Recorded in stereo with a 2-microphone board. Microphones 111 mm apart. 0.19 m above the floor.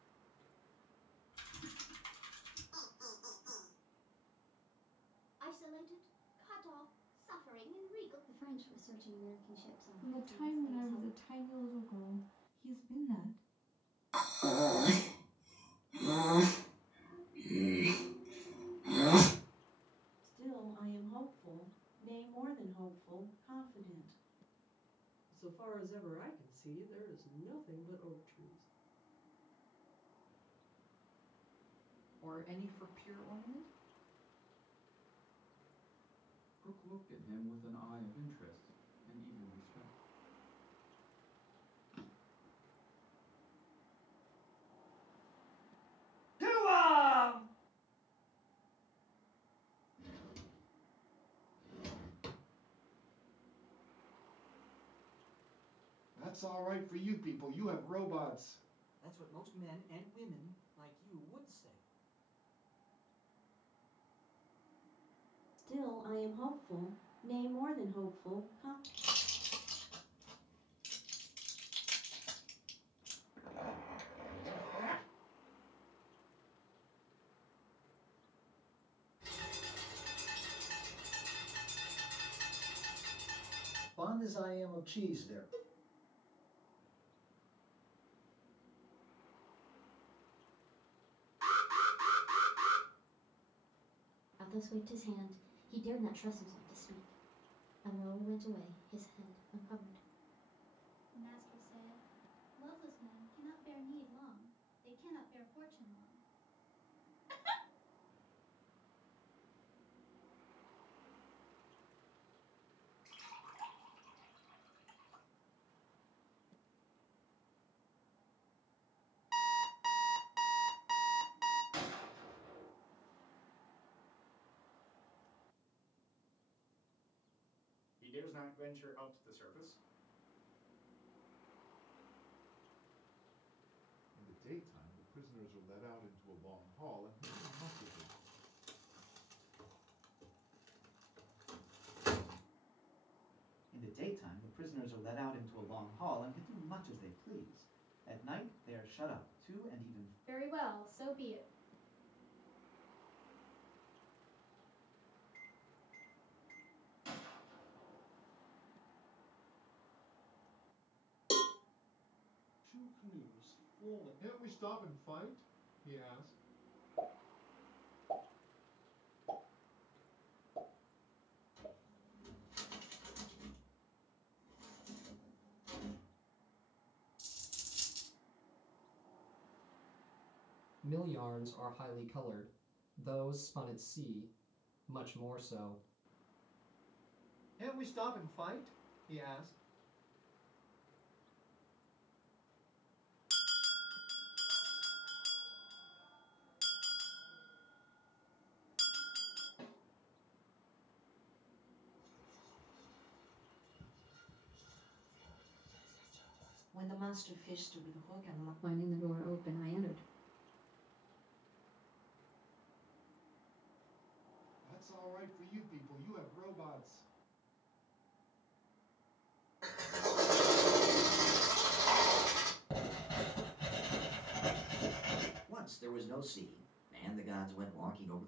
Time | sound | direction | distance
1.3 | typing on a keyboard | 45° left (ahead or behind) | 1.0 m
2.7 | laughter | 20° right (ahead or behind) | 1.9 m
5.4 | a woman speaking | 10° right (ahead or behind) | 1.7 m
8.3 | a woman speaking | 20° left (ahead or behind) | 1.6 m
10.0 | a woman speaking | 5° left (ahead or behind) | 1.1 m
14.1 | breathing | 5° right (ahead or behind) | 0.9 m
20.2 | a woman speaking | 15° left (ahead or behind) | 1.6 m
25.3 | a woman speaking | 30° left (ahead or behind) | 1.4 m
32.2 | a woman speaking | 20° left (ahead or behind) | 1.9 m
36.6 | a man speaking | 10° right (ahead or behind) | 1.6 m
41.9 | a drawer | centre (ahead or behind) | 0.6 m
46.4 | a shout | 15° left (ahead or behind) | 1.0 m
50.0 | a drawer | 5° right (ahead or behind) | 1.3 m
56.2 | a man speaking | 10° right (ahead or behind) | 1.1 m
59.0 | a man speaking | 5° left (ahead or behind) | 1.7 m
65.6 | a woman speaking | centre (ahead or behind) | 1.8 m
68.8 | a pop | 10° left (ahead or behind) | 0.9 m
73.4 | a zipper | 25° left (ahead or behind) | 1.3 m
79.2 | a bird | 10° right (ahead or behind) | 1.6 m
84.0 | a man speaking | 20° right (ahead or behind) | 1.6 m
85.5 | a cowbell | 35° right (ahead or behind) | 1.9 m
91.4 | an alarm | 30° right (ahead or behind) | 1.3 m
94.4 | a woman speaking | 15° right (ahead or behind) | 1.2 m
101.1 | a woman speaking | 20° right (ahead or behind) | 1.6 m
107.3 | a giggle | 30° right (ahead or behind) | 0.8 m
113.0 | a splash | 5° right (ahead or behind) | 1.2 m
119.3 | an alarm clock | centre (ahead or behind) | 0.8 m
121.7 | a gunshot | 45° right (ahead or behind) | 0.8 m
128.0 | a man speaking | 25° left (ahead or behind) | 1.3 m
134.2 | a man speaking | 20° right (ahead or behind) | 1.2 m
137.2 | crumpling | 30° right (ahead or behind) | 0.5 m
143.7 | a man speaking | 15° left (ahead or behind) | 1.0 m
150.3 | a woman speaking | 25° right (ahead or behind) | 1.3 m
155.3 | a microwave | 15° left (ahead or behind) | 1.6 m
157.1 | a gunshot | 55° right (ahead or behind) | 1.3 m
161.3 | a cowbell | 55° left (ahead or behind) | 0.5 m
162.6 | a man speaking | 20° left (ahead or behind) | 1.0 m
164.2 | a man speaking | 35° left (ahead or behind) | 1.4 m
167.0 | a pop | 50° right (ahead or behind) | 1.0 m
171.6 | a cupboard door | 25° right (ahead or behind) | 1.4 m
177.2 | a dropped coin | 65° right (ahead or behind) | 0.8 m
180.8 | a man speaking | 25° right (ahead or behind) | 1.3 m
187.6 | a man speaking | 5° left (ahead or behind) | 1.0 m
193.3 | a bell | 5° left (ahead or behind) | 0.8 m
199.6 | a snare drum | 30° left (ahead or behind) | 1.3 m
202.0 | whispering | 45° left (ahead or behind) | 1.3 m
206.7 | a woman speaking | 15° right (ahead or behind) | 1.2 m
208.6 | a woman speaking | 5° right (ahead or behind) | 1.3 m
214.6 | a man speaking | 5° left (ahead or behind) | 1.5 m
219.6 | a drill | 30° right (ahead or behind) | 0.7 m
222.7 | writing | 35° left (ahead or behind) | 1.4 m
225.5 | a man speaking | 5° left (ahead or behind) | 1.4 m